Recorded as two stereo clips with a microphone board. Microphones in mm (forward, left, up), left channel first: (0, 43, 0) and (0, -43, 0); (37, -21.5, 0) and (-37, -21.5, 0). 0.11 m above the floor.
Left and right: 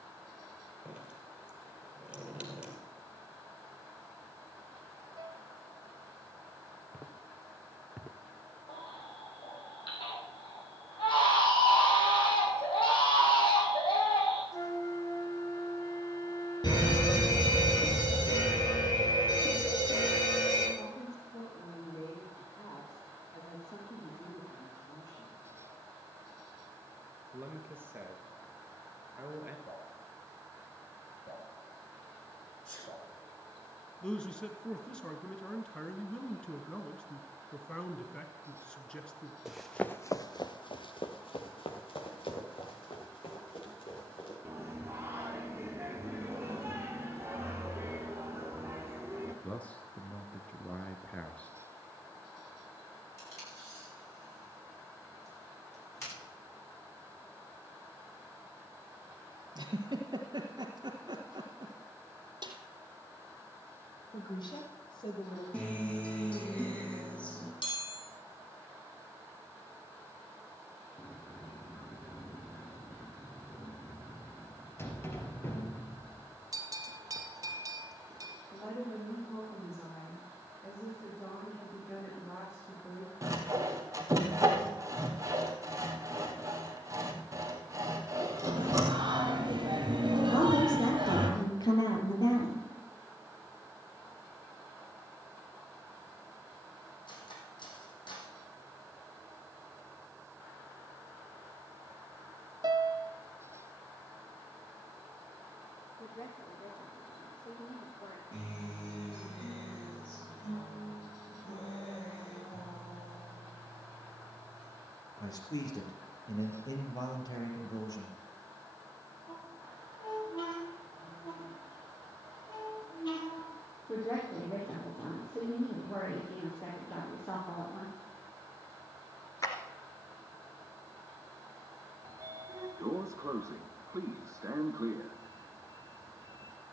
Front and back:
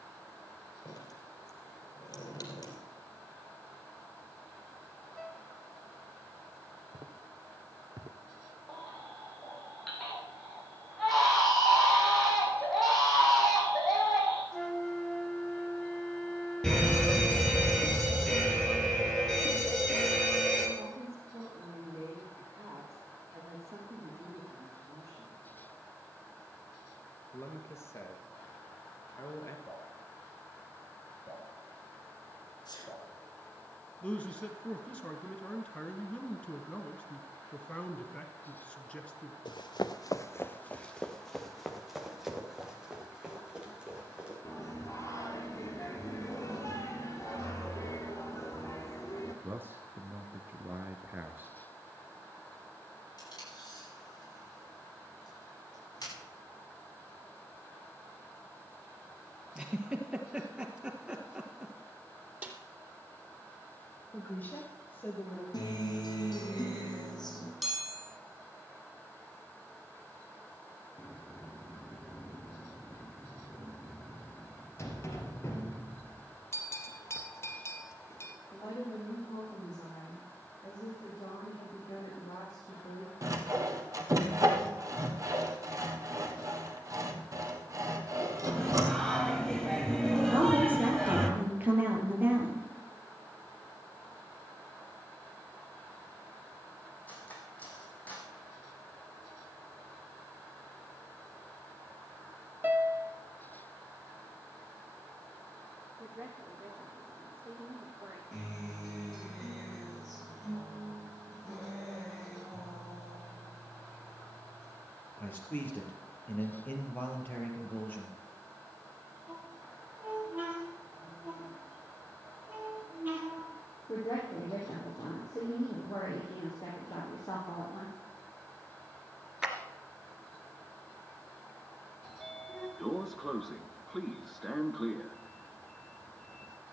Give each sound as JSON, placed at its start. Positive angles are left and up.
{"t": 0.8, "sound": "dripping", "azimuth_deg": -15, "distance_m": 3.0}
{"t": 5.2, "sound": "a piano", "azimuth_deg": -80, "distance_m": 1.6}
{"t": 6.9, "sound": "footsteps", "azimuth_deg": 170, "distance_m": 1.9}
{"t": 8.7, "sound": "a baby crying", "azimuth_deg": 85, "distance_m": 4.0}
{"t": 14.5, "sound": "a flute", "azimuth_deg": 75, "distance_m": 0.8}
{"t": 16.6, "sound": "a fire alarm", "azimuth_deg": 80, "distance_m": 4.0}
{"t": 20.8, "sound": "a woman speaking", "azimuth_deg": 130, "distance_m": 6.5}
{"t": 27.3, "sound": "a man speaking", "azimuth_deg": -35, "distance_m": 1.8}
{"t": 29.7, "sound": "dripping", "azimuth_deg": 65, "distance_m": 6.0}
{"t": 32.6, "sound": "a sneeze", "azimuth_deg": 15, "distance_m": 5.0}
{"t": 34.0, "sound": "a man speaking", "azimuth_deg": 30, "distance_m": 1.3}
{"t": 39.5, "sound": "running footsteps", "azimuth_deg": -5, "distance_m": 1.0}
{"t": 44.5, "sound": "singing", "azimuth_deg": -30, "distance_m": 2.5}
{"t": 49.4, "sound": "a man speaking", "azimuth_deg": 150, "distance_m": 1.2}
{"t": 53.2, "sound": "tape being pulled", "azimuth_deg": 35, "distance_m": 9.5}
{"t": 59.5, "sound": "a giggle", "azimuth_deg": -105, "distance_m": 1.9}
{"t": 62.4, "sound": "a snare drum", "azimuth_deg": -115, "distance_m": 3.0}
{"t": 64.1, "sound": "a woman speaking", "azimuth_deg": 65, "distance_m": 3.5}
{"t": 65.5, "sound": "a guitar", "azimuth_deg": 15, "distance_m": 3.0}
{"t": 67.6, "sound": "a chime", "azimuth_deg": 90, "distance_m": 3.5}
{"t": 71.0, "sound": "a sliding door", "azimuth_deg": 35, "distance_m": 2.5}
{"t": 76.5, "sound": "a bell", "azimuth_deg": -50, "distance_m": 1.6}
{"t": 78.5, "sound": "a woman speaking", "azimuth_deg": 30, "distance_m": 6.5}
{"t": 83.2, "sound": "sawing", "azimuth_deg": -140, "distance_m": 1.6}
{"t": 88.5, "sound": "singing", "azimuth_deg": -85, "distance_m": 2.5}
{"t": 90.3, "sound": "a woman speaking", "azimuth_deg": 120, "distance_m": 3.5}
{"t": 97.1, "sound": "cutlery clinking", "azimuth_deg": 70, "distance_m": 3.0}
{"t": 102.6, "sound": "a piano", "azimuth_deg": -120, "distance_m": 1.2}
{"t": 106.0, "sound": "a woman speaking", "azimuth_deg": 115, "distance_m": 4.5}
{"t": 108.3, "sound": "a guitar", "azimuth_deg": 85, "distance_m": 6.0}
{"t": 115.2, "sound": "a man speaking", "azimuth_deg": 60, "distance_m": 3.5}
{"t": 119.3, "sound": "a squeak", "azimuth_deg": 115, "distance_m": 2.5}
{"t": 123.9, "sound": "a woman speaking", "azimuth_deg": 35, "distance_m": 3.5}
{"t": 129.4, "sound": "a clap", "azimuth_deg": 105, "distance_m": 1.7}
{"t": 132.0, "sound": "a sliding door", "azimuth_deg": -85, "distance_m": 0.9}